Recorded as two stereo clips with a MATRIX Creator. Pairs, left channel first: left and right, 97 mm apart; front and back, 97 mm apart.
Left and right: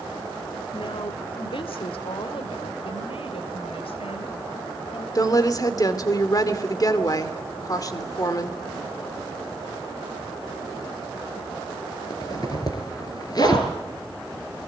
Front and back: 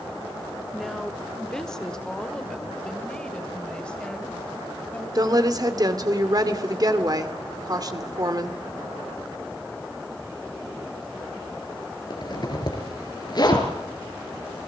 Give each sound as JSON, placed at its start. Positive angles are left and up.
{"t": 0.7, "sound": "a woman speaking", "azimuth_deg": 90, "distance_m": 1.3}
{"t": 5.2, "sound": "a woman speaking", "azimuth_deg": 135, "distance_m": 2.5}
{"t": 12.1, "sound": "a zipper", "azimuth_deg": 45, "distance_m": 4.5}